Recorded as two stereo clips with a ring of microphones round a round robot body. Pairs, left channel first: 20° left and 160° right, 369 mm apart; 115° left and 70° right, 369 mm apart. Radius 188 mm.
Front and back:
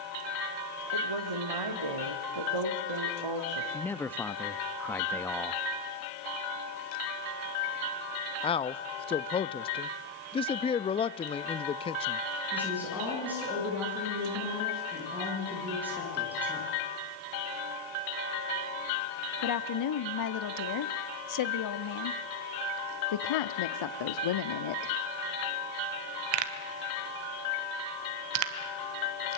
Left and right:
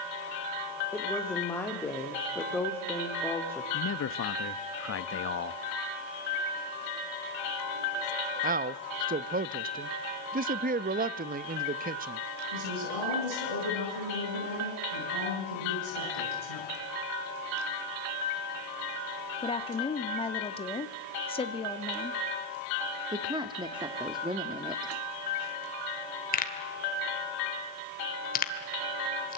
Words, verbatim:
It was in my day, but those days altered. Never, father, cried they all. Al, still protesting, disappeared reluctantly into the kitchen. This was all just over nothing midnight, and home could be expected to trouble. Good afternoon, my little dear, said the old man. We can't mix up those women in it.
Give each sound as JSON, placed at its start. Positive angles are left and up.
{"t": 0.9, "sound": "a woman speaking", "azimuth_deg": -165, "distance_m": 2.0}
{"t": 3.7, "sound": "a man speaking", "azimuth_deg": 105, "distance_m": 0.9}
{"t": 8.4, "sound": "a man speaking", "azimuth_deg": -35, "distance_m": 0.5}
{"t": 12.5, "sound": "a woman speaking", "azimuth_deg": -70, "distance_m": 9.0}
{"t": 19.4, "sound": "a woman speaking", "azimuth_deg": 40, "distance_m": 1.4}
{"t": 23.1, "sound": "a woman speaking", "azimuth_deg": 10, "distance_m": 1.1}
{"t": 26.3, "sound": "a pop", "azimuth_deg": 180, "distance_m": 1.7}